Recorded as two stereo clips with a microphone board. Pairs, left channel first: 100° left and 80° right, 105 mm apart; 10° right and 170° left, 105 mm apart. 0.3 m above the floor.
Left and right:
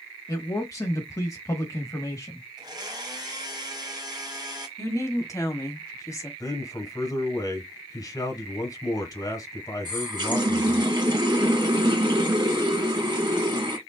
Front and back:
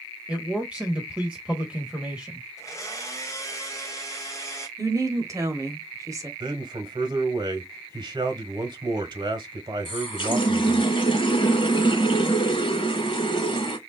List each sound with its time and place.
0.3 s a man speaking: 100° left, 1.5 m
2.6 s a blender: 55° right, 1.6 m
4.8 s a woman speaking: 135° left, 1.2 m
6.4 s a man speaking: 140° left, 1.6 m
9.8 s a running tap: 40° right, 1.5 m